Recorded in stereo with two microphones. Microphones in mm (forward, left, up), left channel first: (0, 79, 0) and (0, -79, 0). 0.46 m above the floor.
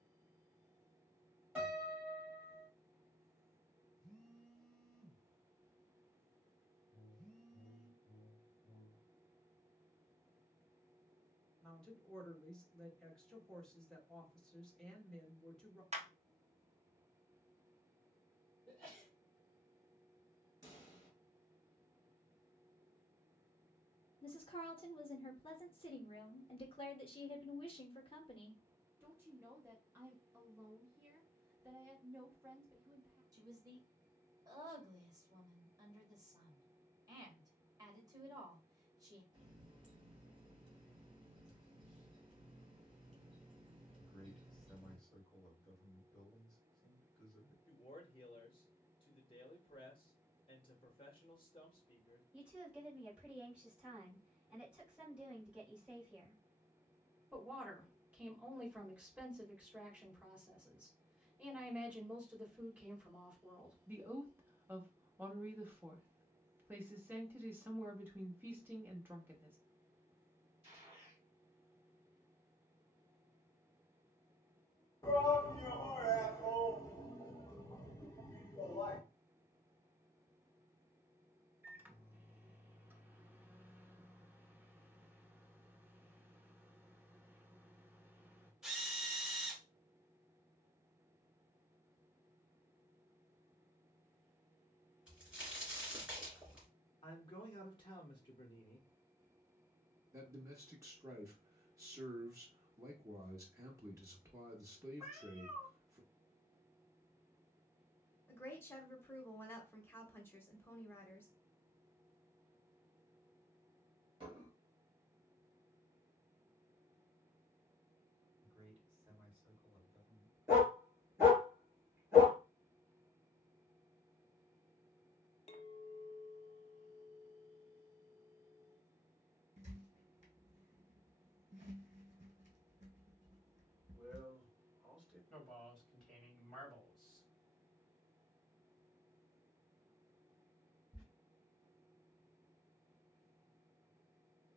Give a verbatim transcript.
Mounted orderlies led extra horses that officers and men were to ride. Missus Carleton was in her pleasant sitting room and declared that she had been wishing for company. Don't you know that I am alone here? That I have no friends but you and Pat? She was the ugliest woman under the sun. And, added to it all, she... Great semicircle of government buildings seemed deserted. Ward healers, to the Daily Press, and to professional stump speakers. You two have given me a pretty anxious time, and it took some doing to get you safe here. But water came only from expensive extraction processes. And I imagine most of the food came from off-world. The oath of Henri the Fourth places sanctity somewhere between feasting and drunkenness. Open your heart, asshole! I'm going out of town, Mister Bernini. That domestic strife serves likewise amply to supply the slave trade. For a great shout of approval went up from cowpunchers and pony riders. Great semicircle of government. Well, I'll stick. No balls containing marbles.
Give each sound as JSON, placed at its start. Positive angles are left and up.
{"t": 1.6, "sound": "a piano", "side_deg": -5, "distance_m": 2.0}
{"t": 4.0, "sound": "a phone buzzing", "side_deg": 5, "distance_m": 1.0}
{"t": 6.9, "sound": "a whoosh", "side_deg": -5, "distance_m": 2.0}
{"t": 11.6, "sound": "a woman speaking", "side_deg": 5, "distance_m": 1.1}
{"t": 15.9, "sound": "a clap", "side_deg": -40, "distance_m": 0.7}
{"t": 18.7, "sound": "a sneeze", "side_deg": 10, "distance_m": 1.9}
{"t": 20.6, "sound": "a pop", "side_deg": -30, "distance_m": 2.0}
{"t": 24.2, "sound": "a woman speaking", "side_deg": 35, "distance_m": 0.9}
{"t": 29.0, "sound": "a woman speaking", "side_deg": -15, "distance_m": 0.8}
{"t": 33.3, "sound": "a woman speaking", "side_deg": -25, "distance_m": 1.7}
{"t": 39.3, "sound": "a running tap", "side_deg": -35, "distance_m": 1.7}
{"t": 44.0, "sound": "a man speaking", "side_deg": 5, "distance_m": 1.8}
{"t": 47.7, "sound": "a man speaking", "side_deg": 30, "distance_m": 0.9}
{"t": 52.3, "sound": "a woman speaking", "side_deg": -10, "distance_m": 2.5}
{"t": 57.3, "sound": "a woman speaking", "side_deg": -10, "distance_m": 1.8}
{"t": 63.9, "sound": "a woman speaking", "side_deg": -15, "distance_m": 1.0}
{"t": 70.6, "sound": "a gunshot", "side_deg": -35, "distance_m": 1.5}
{"t": 75.0, "sound": "a shout", "side_deg": 20, "distance_m": 1.5}
{"t": 81.6, "sound": "a microwave", "side_deg": -15, "distance_m": 0.6}
{"t": 88.6, "sound": "a drill", "side_deg": -5, "distance_m": 1.3}
{"t": 95.1, "sound": "a crack", "side_deg": -5, "distance_m": 2.5}
{"t": 97.0, "sound": "a man speaking", "side_deg": 30, "distance_m": 0.9}
{"t": 100.1, "sound": "a man speaking", "side_deg": -20, "distance_m": 0.7}
{"t": 105.0, "sound": "a cat meowing", "side_deg": -15, "distance_m": 1.7}
{"t": 108.3, "sound": "a woman speaking", "side_deg": 15, "distance_m": 0.9}
{"t": 114.2, "sound": "dishes clattering", "side_deg": -30, "distance_m": 1.8}
{"t": 118.4, "sound": "a man speaking", "side_deg": -10, "distance_m": 2.5}
{"t": 120.5, "sound": "a dog barking", "side_deg": -15, "distance_m": 2.0}
{"t": 125.5, "sound": "a clink", "side_deg": 45, "distance_m": 0.5}
{"t": 129.6, "sound": "a squeak", "side_deg": -45, "distance_m": 1.4}
{"t": 133.9, "sound": "a man speaking", "side_deg": -10, "distance_m": 3.0}
{"t": 135.3, "sound": "a man speaking", "side_deg": 0, "distance_m": 2.5}
{"t": 140.9, "sound": "a squeak", "side_deg": -10, "distance_m": 2.5}